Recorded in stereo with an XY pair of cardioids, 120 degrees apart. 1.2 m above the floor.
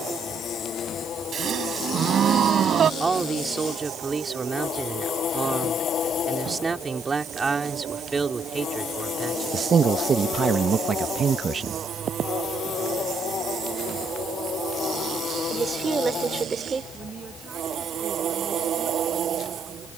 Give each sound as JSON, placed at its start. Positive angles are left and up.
{"t": 1.3, "sound": "a gasp", "azimuth_deg": -45}
{"t": 3.0, "sound": "a man speaking", "azimuth_deg": -25}
{"t": 9.5, "sound": "a man speaking", "azimuth_deg": -35}
{"t": 15.5, "sound": "a woman speaking", "azimuth_deg": -30}
{"t": 16.9, "sound": "a woman speaking", "azimuth_deg": -35}